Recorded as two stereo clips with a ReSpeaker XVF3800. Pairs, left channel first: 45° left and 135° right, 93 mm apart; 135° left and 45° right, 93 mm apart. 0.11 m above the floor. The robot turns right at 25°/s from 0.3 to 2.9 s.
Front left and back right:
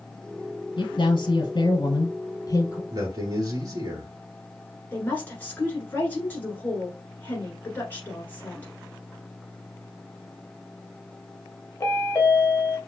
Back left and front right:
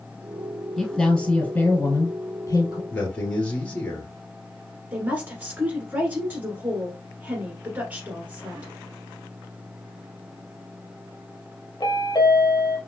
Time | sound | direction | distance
0.8 | a man speaking | 45° left | 1.7 m
2.9 | a man speaking | 155° right | 1.9 m
4.9 | a woman speaking | 5° left | 1.4 m
11.8 | a chime | 100° left | 1.5 m